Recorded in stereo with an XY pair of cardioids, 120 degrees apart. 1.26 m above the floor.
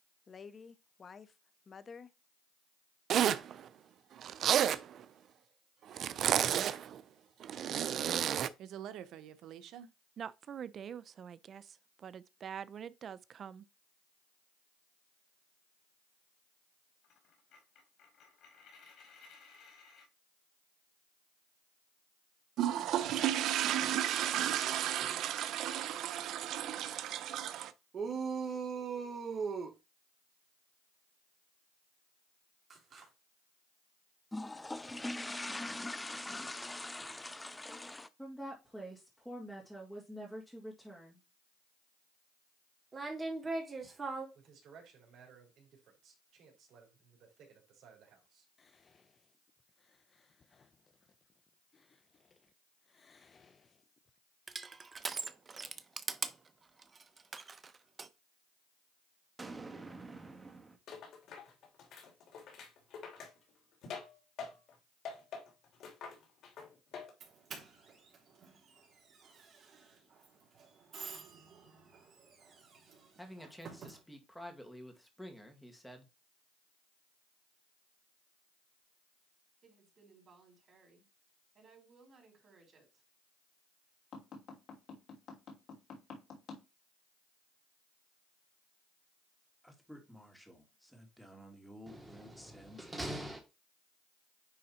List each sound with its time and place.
0.3 s a woman speaking: 30° left, 0.8 m
3.1 s a zipper: 55° right, 0.6 m
8.6 s a woman speaking: 70° right, 1.0 m
10.2 s a woman speaking: 45° right, 0.5 m
17.0 s a dropped coin: 65° left, 4 m
22.6 s a toilet flushing: 65° right, 0.7 m
27.9 s a shout: 45° right, 1.4 m
32.7 s scissors: 40° right, 3 m
34.3 s a toilet flushing: 10° left, 0.6 m
38.2 s a woman speaking: 5° left, 2.5 m
42.9 s singing: 25° right, 2.5 m
44.4 s a man speaking: 65° right, 4 m
48.6 s whispering: 30° left, 0.7 m
54.5 s crushing: 25° right, 0.8 m
59.4 s an explosion: 20° right, 1.2 m
60.9 s a rattle: 60° left, 3 m
67.2 s a doorbell: 40° right, 3.5 m
73.2 s a man speaking: 5° left, 2 m
79.6 s a woman speaking: 35° right, 4.5 m
84.1 s tapping: 55° left, 3 m
89.6 s a man speaking: straight ahead, 2.5 m
91.9 s a door slam: 10° right, 2.5 m